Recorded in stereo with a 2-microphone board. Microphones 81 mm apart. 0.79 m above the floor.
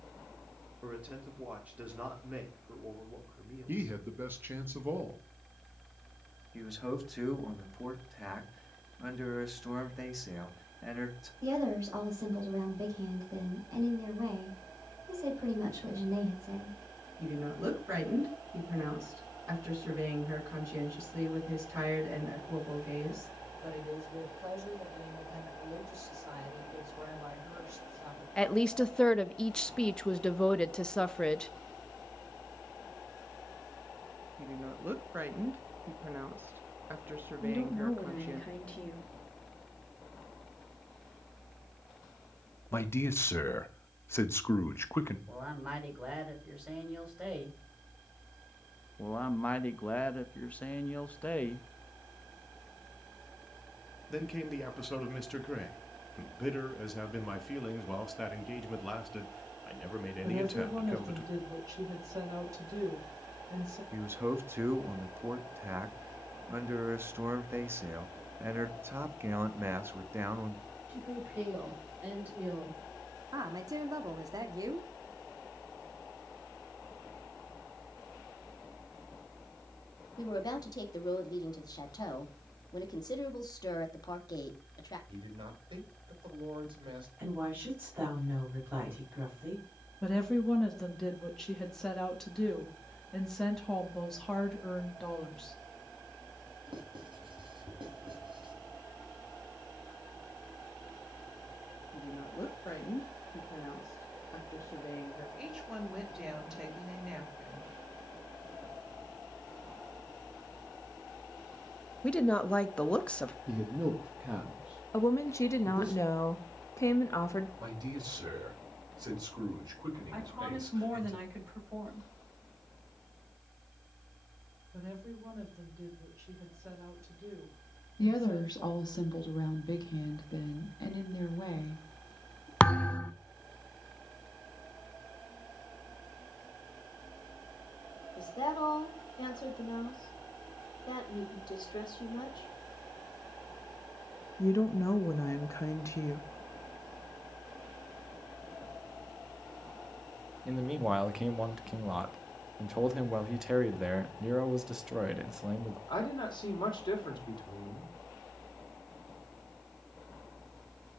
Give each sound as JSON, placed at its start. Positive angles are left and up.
{"t": 0.8, "sound": "a man speaking", "side_deg": -15, "distance_m": 1.8}
{"t": 3.7, "sound": "a man speaking", "side_deg": -25, "distance_m": 1.1}
{"t": 6.5, "sound": "a man speaking", "side_deg": 0, "distance_m": 1.8}
{"t": 11.4, "sound": "a woman speaking", "side_deg": -40, "distance_m": 4.0}
{"t": 17.2, "sound": "a woman speaking", "side_deg": -35, "distance_m": 5.5}
{"t": 23.6, "sound": "a woman speaking", "side_deg": -35, "distance_m": 5.0}
{"t": 28.4, "sound": "a woman speaking", "side_deg": 10, "distance_m": 0.5}
{"t": 34.4, "sound": "a woman speaking", "side_deg": -25, "distance_m": 0.8}
{"t": 37.4, "sound": "a woman speaking", "side_deg": 15, "distance_m": 1.8}
{"t": 42.7, "sound": "a man speaking", "side_deg": 30, "distance_m": 0.6}
{"t": 45.3, "sound": "a man speaking", "side_deg": -15, "distance_m": 3.5}
{"t": 49.0, "sound": "a man speaking", "side_deg": 15, "distance_m": 0.7}
{"t": 54.1, "sound": "a man speaking", "side_deg": 5, "distance_m": 1.2}
{"t": 60.2, "sound": "a woman speaking", "side_deg": -45, "distance_m": 3.5}
{"t": 63.9, "sound": "a man speaking", "side_deg": -30, "distance_m": 0.8}
{"t": 70.9, "sound": "a woman speaking", "side_deg": -20, "distance_m": 3.5}
{"t": 73.3, "sound": "a woman speaking", "side_deg": -45, "distance_m": 1.3}
{"t": 80.2, "sound": "a woman speaking", "side_deg": 50, "distance_m": 1.6}
{"t": 85.1, "sound": "a man speaking", "side_deg": -80, "distance_m": 2.5}
{"t": 87.2, "sound": "a woman speaking", "side_deg": -25, "distance_m": 4.0}
{"t": 90.0, "sound": "a woman speaking", "side_deg": 5, "distance_m": 1.5}
{"t": 96.7, "sound": "writing", "side_deg": -80, "distance_m": 1.9}
{"t": 101.9, "sound": "a woman speaking", "side_deg": 35, "distance_m": 1.2}
{"t": 105.4, "sound": "a woman speaking", "side_deg": -5, "distance_m": 2.5}
{"t": 112.0, "sound": "a woman speaking", "side_deg": 15, "distance_m": 0.7}
{"t": 113.5, "sound": "a man speaking", "side_deg": -15, "distance_m": 1.2}
{"t": 114.9, "sound": "a woman speaking", "side_deg": 35, "distance_m": 0.8}
{"t": 117.6, "sound": "a man speaking", "side_deg": -55, "distance_m": 3.0}
{"t": 120.1, "sound": "a woman speaking", "side_deg": -30, "distance_m": 5.5}
{"t": 124.7, "sound": "a woman speaking", "side_deg": -40, "distance_m": 3.5}
{"t": 128.0, "sound": "a woman speaking", "side_deg": 55, "distance_m": 1.5}
{"t": 132.6, "sound": "a thud", "side_deg": 15, "distance_m": 0.6}
{"t": 138.2, "sound": "a woman speaking", "side_deg": 65, "distance_m": 2.0}
{"t": 144.4, "sound": "a woman speaking", "side_deg": 35, "distance_m": 0.7}
{"t": 150.4, "sound": "a man speaking", "side_deg": -5, "distance_m": 0.9}
{"t": 155.9, "sound": "a man speaking", "side_deg": 65, "distance_m": 2.5}